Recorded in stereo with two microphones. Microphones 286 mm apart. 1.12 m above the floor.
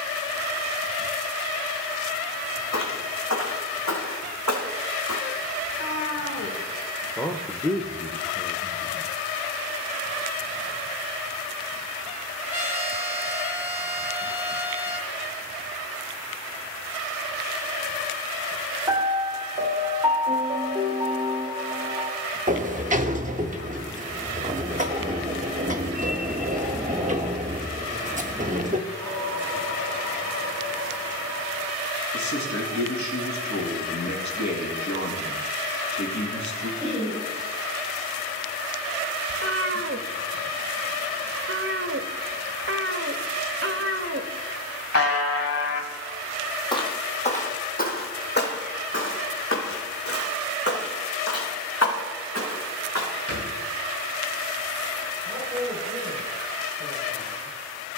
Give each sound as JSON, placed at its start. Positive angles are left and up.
{"t": 2.7, "sound": "footsteps", "side_deg": 65, "distance_m": 2.5}
{"t": 5.6, "sound": "a cat meowing", "side_deg": 75, "distance_m": 3.0}
{"t": 7.2, "sound": "a man speaking", "side_deg": 0, "distance_m": 0.7}
{"t": 12.5, "sound": "a trumpet", "side_deg": -10, "distance_m": 1.0}
{"t": 18.9, "sound": "a piano", "side_deg": -10, "distance_m": 1.8}
{"t": 22.5, "sound": "a sliding door", "side_deg": -25, "distance_m": 0.7}
{"t": 28.9, "sound": "a whoosh", "side_deg": 15, "distance_m": 3.0}
{"t": 32.1, "sound": "a man speaking", "side_deg": 70, "distance_m": 2.0}
{"t": 36.8, "sound": "laughter", "side_deg": -15, "distance_m": 4.5}
{"t": 39.3, "sound": "a cat meowing", "side_deg": -45, "distance_m": 0.7}
{"t": 44.9, "sound": "a buzzer", "side_deg": 55, "distance_m": 1.5}
{"t": 46.7, "sound": "footsteps", "side_deg": 15, "distance_m": 2.0}
{"t": 53.3, "sound": "a thud", "side_deg": 55, "distance_m": 2.0}
{"t": 55.2, "sound": "a man speaking", "side_deg": -30, "distance_m": 4.5}